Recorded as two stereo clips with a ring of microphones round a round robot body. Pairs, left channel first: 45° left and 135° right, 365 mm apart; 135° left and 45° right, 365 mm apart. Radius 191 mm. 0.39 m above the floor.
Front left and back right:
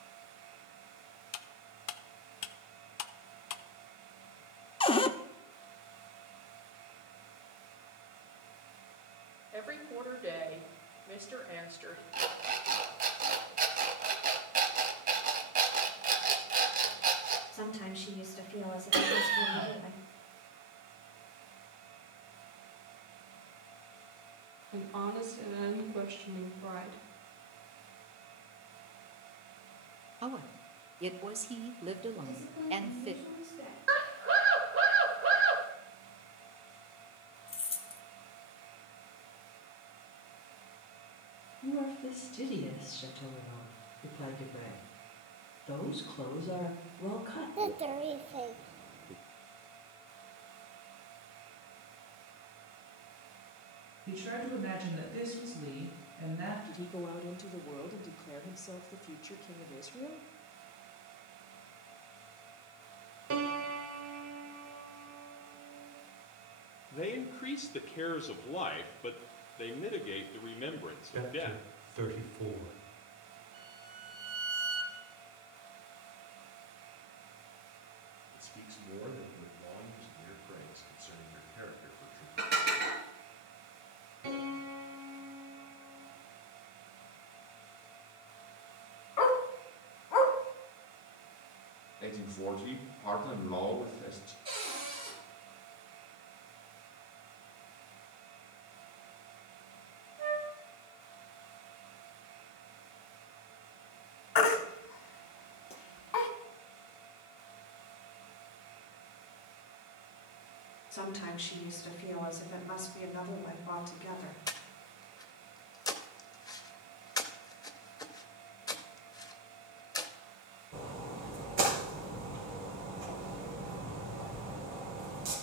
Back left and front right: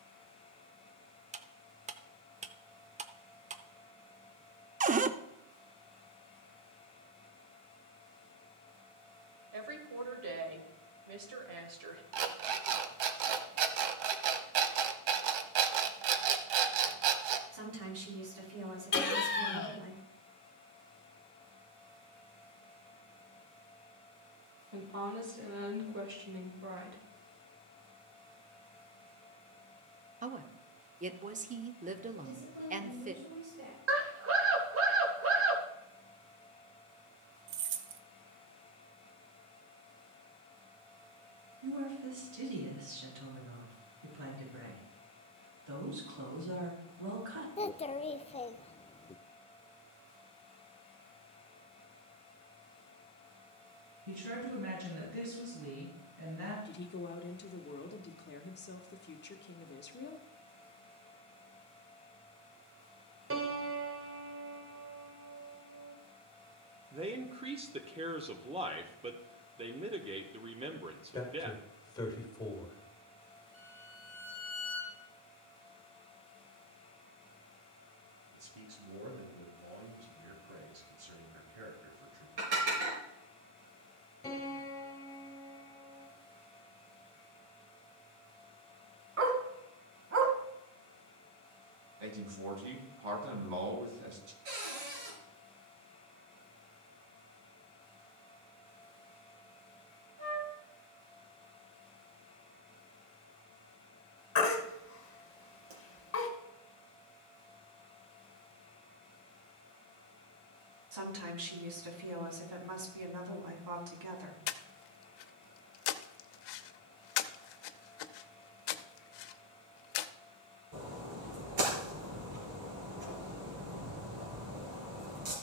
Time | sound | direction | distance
1.3 | cutlery clinking | 20° left | 0.6 m
4.8 | a cupboard door | 10° right | 0.6 m
9.5 | a woman speaking | 50° right | 2.5 m
12.1 | an alarm clock | 65° right | 1.0 m
17.5 | a woman speaking | 25° right | 5.5 m
18.9 | laughter | straight behind | 1.8 m
24.7 | a woman speaking | 100° right | 1.7 m
30.2 | a woman speaking | 85° right | 0.8 m
32.1 | a woman speaking | 60° right | 6.5 m
33.9 | a scream | 90° right | 2 m
37.5 | keys jangling | 25° right | 0.8 m
41.6 | a woman speaking | 30° right | 5.5 m
47.6 | a child speaking | straight behind | 0.5 m
54.1 | a woman speaking | 75° right | 6 m
56.6 | a woman speaking | 115° left | 1.2 m
63.3 | a piano | 90° right | 1.4 m
66.9 | a man speaking | 5° left | 1.1 m
71.1 | a man speaking | 150° right | 2 m
73.5 | a violin | 120° right | 3.5 m
78.3 | a man speaking | 50° right | 5 m
82.4 | dishes clattering | 70° right | 5.5 m
84.2 | a piano | 145° right | 4 m
89.2 | a dog barking | 10° left | 1.7 m
92.0 | a man speaking | 35° right | 4.5 m
94.5 | a cupboard door | 60° right | 4.5 m
100.2 | a flute | 85° right | 4 m
104.3 | a baby crying | 80° left | 1.7 m
105.7 | a pop | 30° right | 3 m
110.9 | a woman speaking | 15° right | 3.5 m
114.5 | breathing | 125° left | 0.7 m
120.7 | a splash | 75° right | 4.5 m